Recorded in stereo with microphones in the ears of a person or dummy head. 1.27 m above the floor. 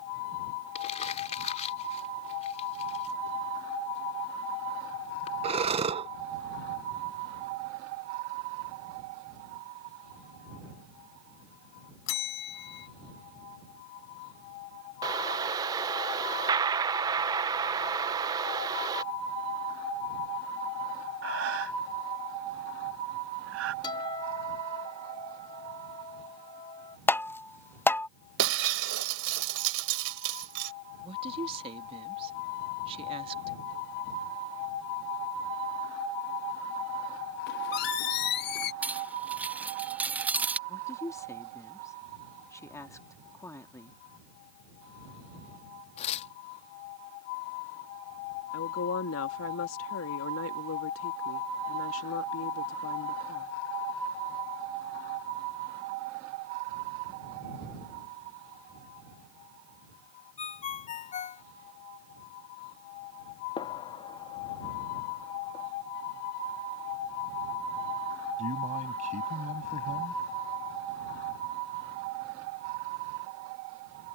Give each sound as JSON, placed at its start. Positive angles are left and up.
{"t": 0.8, "sound": "crumpling", "side_deg": 40}
{"t": 5.4, "sound": "breathing", "side_deg": -35}
{"t": 12.1, "sound": "a bell", "side_deg": 70}
{"t": 15.0, "sound": "an explosion", "side_deg": -20}
{"t": 21.2, "sound": "breathing", "side_deg": -80}
{"t": 23.8, "sound": "a guitar", "side_deg": 25}
{"t": 27.1, "sound": "tapping", "side_deg": 10}
{"t": 28.4, "sound": "breaking glass", "side_deg": -75}
{"t": 31.1, "sound": "a woman speaking", "side_deg": -30}
{"t": 37.5, "sound": "a squeak", "side_deg": 50}
{"t": 38.8, "sound": "cutlery clinking", "side_deg": -10}
{"t": 40.7, "sound": "a woman speaking", "side_deg": 15}
{"t": 46.0, "sound": "tearing paper", "side_deg": 40}
{"t": 48.5, "sound": "a woman speaking", "side_deg": 85}
{"t": 60.4, "sound": "a ringtone", "side_deg": 40}
{"t": 63.6, "sound": "a gunshot", "side_deg": 25}
{"t": 68.4, "sound": "a man speaking", "side_deg": -45}